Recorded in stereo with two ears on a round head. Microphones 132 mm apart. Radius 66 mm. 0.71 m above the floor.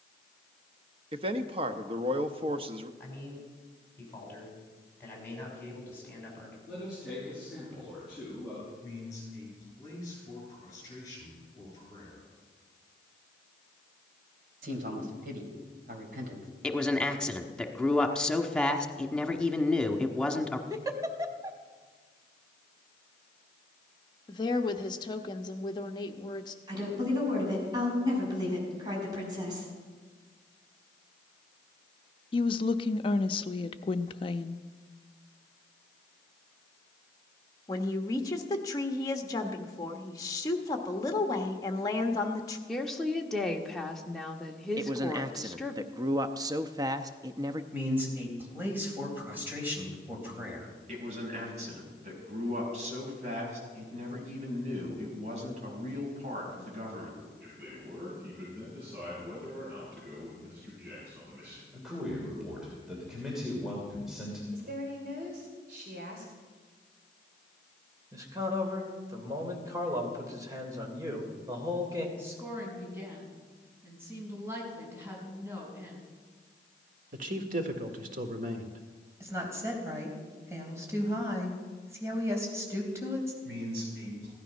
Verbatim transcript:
If any part of the royal forces Let us take a sample or two of means a place for prostration or prayer. It was an accident that grew up so fast it never even knew it wasn't a There with his tokens and with ornate words. I don't believe a word of it. I'll never believe it, cried the princess. He was looking earnestly at Gwynplaine. When he reaches the tree he is jumping for, he shoots up a little way and lands on the tree. Scarcely a day passed now that his It was an accident that grew up so fast it never means a place for prostration or prayer. It was an accident that grew up so fast it never even knew it wasn't a real part of the government. If they were, he could then decide whether or not to go with Mister Jenks on the mission. A courier reported that the committee, while consenting... Is there any news? She asked. Miss Conover, the moment Karloff puts his hands on you, the whole game... Scoring began, and seemed likely to have no end. The chief difficulty still remained. It's not set right. Tail's too high. See how he has to stoop to it? Means a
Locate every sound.
1.1 s a man speaking: 40° right (ahead or behind), 0.9 m
3.0 s a man speaking: 15° left (ahead or behind), 5.5 m
6.7 s a man speaking: 5° right (ahead or behind), 7 m
8.8 s a man speaking: 25° left (ahead or behind), 8.5 m
14.6 s a man speaking: 60° right (ahead or behind), 3.5 m
16.6 s a man speaking: 5° left (ahead or behind), 1.2 m
20.7 s a giggle: 25° right (ahead or behind), 1.0 m
24.3 s a woman speaking: 30° left (ahead or behind), 1.0 m
26.7 s a woman speaking: 25° right (ahead or behind), 6 m
32.3 s a woman speaking: 35° left (ahead or behind), 0.6 m
37.7 s a woman speaking: 25° left (ahead or behind), 1.3 m
42.7 s a woman speaking: centre (ahead or behind), 1.3 m
44.8 s a man speaking: 25° right (ahead or behind), 0.6 m
47.7 s a man speaking: 15° right (ahead or behind), 3.5 m
50.9 s a man speaking: 45° right (ahead or behind), 5 m
57.4 s a man speaking: 60° right (ahead or behind), 7 m
61.7 s a man speaking: 5° right (ahead or behind), 3 m
64.5 s a woman speaking: 65° right (ahead or behind), 3 m
68.1 s a man speaking: 25° right (ahead or behind), 3 m
72.2 s a woman speaking: 15° right (ahead or behind), 4.5 m
77.1 s a man speaking: 60° right (ahead or behind), 1.6 m
79.2 s a woman speaking: 20° right (ahead or behind), 3.5 m
83.5 s a man speaking: 80° right, 5.5 m